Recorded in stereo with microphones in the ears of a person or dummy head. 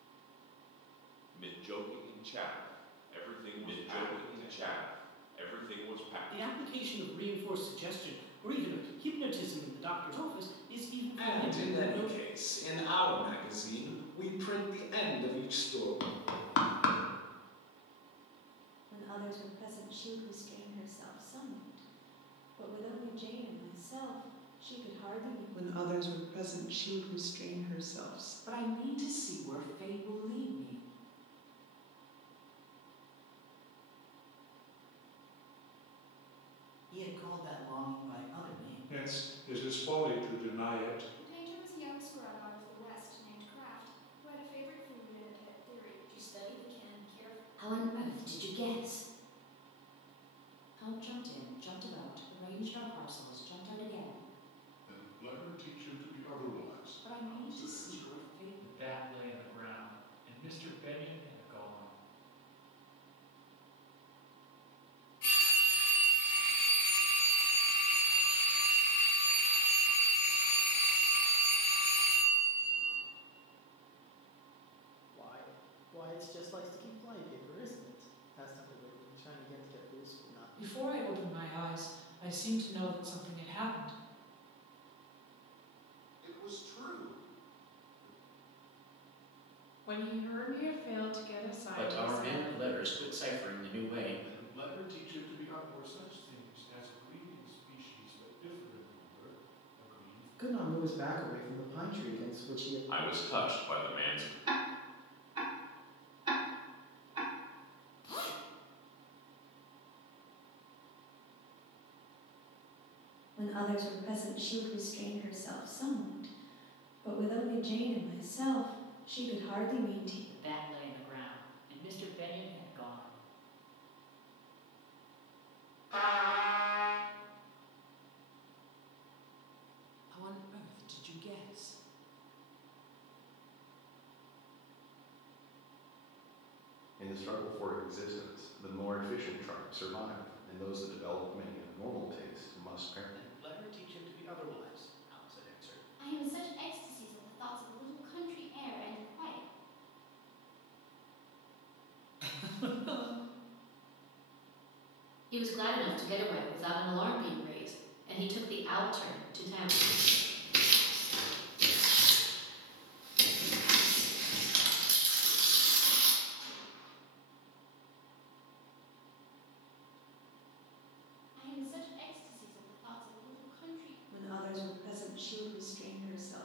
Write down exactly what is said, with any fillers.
Mid joking and chaff. Everything mid joking and chaff. Everything was packed. The application of reinforced suggestion, or even of hypnotism in the doctor's office, is even... And in any case, in our magazine, we print the end of each story. When others were present, she would restrain herself somewhat. But with only Jane and myself, she could hardly... When others were present, she would restrain herself. But I need to see where fate will lead me. He had called that longing by other name. Hence, it is folly to deny it. The painter was a young scrub out of the West named Kraft, who had a favorite food and a pet theory. Did you study the canon carefully? How on earth did you guess? Tom jumped in, jumped about, arranged our parcels, jumped out again. Then let her teach him to be otherwise. But I need to see her fate. That lay on the ground, and Mister Benyon had gone. Why, it's just like sticking fly paper, isn't it? That's not the way we're trying to get to get loose or not. Before I opened my eyes, I seemed to know that something had happened. It was true. When he heard we had failed to get aside... But our man of letters quit ciphering the new way. And let her teach him to be up for such things as a breeding species that differ in number. Agreed. Could not move his back away from the pine tree against which he had... I was touched by the man's... When others were present, she would restrain herself somewhat. But with only Jane and myself, she could hardly maintain. The bat lay on the ground, and Mister Benyon had gone. How on earth did you guess? In the struggle for existence, the more efficient tribes survive, and those that develop many of normal taste must perish. Let her teach him to be otherwise, Alice had answered. I am in such ecstasies at the thoughts of a little country air and quiet. He was glad enough to get away without an alarm being raised, and he took the out turn to town.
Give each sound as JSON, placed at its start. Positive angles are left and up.
{"t": 1.3, "sound": "a man speaking", "side_deg": 0, "distance_m": 0.8}
{"t": 3.6, "sound": "a man speaking", "side_deg": -20, "distance_m": 0.8}
{"t": 6.3, "sound": "a man speaking", "side_deg": -35, "distance_m": 0.8}
{"t": 11.2, "sound": "a man speaking", "side_deg": 65, "distance_m": 0.8}
{"t": 16.0, "sound": "knocking", "side_deg": 60, "distance_m": 0.6}
{"t": 18.9, "sound": "a woman speaking", "side_deg": -25, "distance_m": 0.8}
{"t": 25.5, "sound": "a woman speaking", "side_deg": -60, "distance_m": 0.8}
{"t": 28.5, "sound": "a woman speaking", "side_deg": -5, "distance_m": 1.1}
{"t": 36.9, "sound": "a man speaking", "side_deg": -15, "distance_m": 1.1}
{"t": 38.9, "sound": "a man speaking", "side_deg": 55, "distance_m": 1.3}
{"t": 41.2, "sound": "a woman speaking", "side_deg": 40, "distance_m": 1.1}
{"t": 46.1, "sound": "a woman speaking", "side_deg": -25, "distance_m": 1.9}
{"t": 47.6, "sound": "a woman speaking", "side_deg": -15, "distance_m": 1.2}
{"t": 50.8, "sound": "a woman speaking", "side_deg": 70, "distance_m": 1.2}
{"t": 54.9, "sound": "a man speaking", "side_deg": 60, "distance_m": 1.4}
{"t": 57.0, "sound": "a woman speaking", "side_deg": 35, "distance_m": 1.2}
{"t": 58.6, "sound": "a man speaking", "side_deg": -45, "distance_m": 1.6}
{"t": 65.2, "sound": "a phone ringing", "side_deg": 60, "distance_m": 1.4}
{"t": 75.1, "sound": "a man speaking", "side_deg": 20, "distance_m": 0.6}
{"t": 80.6, "sound": "a woman speaking", "side_deg": -35, "distance_m": 1.5}
{"t": 86.2, "sound": "a man speaking", "side_deg": -80, "distance_m": 1.6}
{"t": 89.9, "sound": "a woman speaking", "side_deg": 65, "distance_m": 0.9}
{"t": 91.8, "sound": "a man speaking", "side_deg": -50, "distance_m": 1.4}
{"t": 94.2, "sound": "a man speaking", "side_deg": 30, "distance_m": 1.5}
{"t": 95.7, "sound": "a man speaking", "side_deg": -45, "distance_m": 1.5}
{"t": 100.4, "sound": "a man speaking", "side_deg": -25, "distance_m": 1.3}
{"t": 102.9, "sound": "a man speaking", "side_deg": 25, "distance_m": 0.8}
{"t": 104.5, "sound": "ticking", "side_deg": -35, "distance_m": 0.9}
{"t": 108.0, "sound": "a zipper", "side_deg": 35, "distance_m": 0.5}
{"t": 113.4, "sound": "a woman speaking", "side_deg": 20, "distance_m": 1.9}
{"t": 120.3, "sound": "a man speaking", "side_deg": -75, "distance_m": 1.1}
{"t": 125.9, "sound": "a trumpet", "side_deg": 30, "distance_m": 1.9}
{"t": 130.1, "sound": "a woman speaking", "side_deg": -70, "distance_m": 0.6}
{"t": 137.0, "sound": "a man speaking", "side_deg": 15, "distance_m": 0.7}
{"t": 143.1, "sound": "a man speaking", "side_deg": 10, "distance_m": 1.1}
{"t": 146.0, "sound": "a woman speaking", "side_deg": 40, "distance_m": 1.5}
{"t": 152.2, "sound": "a giggle", "side_deg": -20, "distance_m": 0.6}
{"t": 155.3, "sound": "a woman speaking", "side_deg": -65, "distance_m": 1.7}
{"t": 159.7, "sound": "tearing paper", "side_deg": -50, "distance_m": 1.2}
{"t": 166.4, "sound": "a gunshot", "side_deg": 35, "distance_m": 1.7}
{"t": 171.4, "sound": "a woman speaking", "side_deg": -15, "distance_m": 0.7}
{"t": 174.1, "sound": "a woman speaking", "side_deg": -55, "distance_m": 1.7}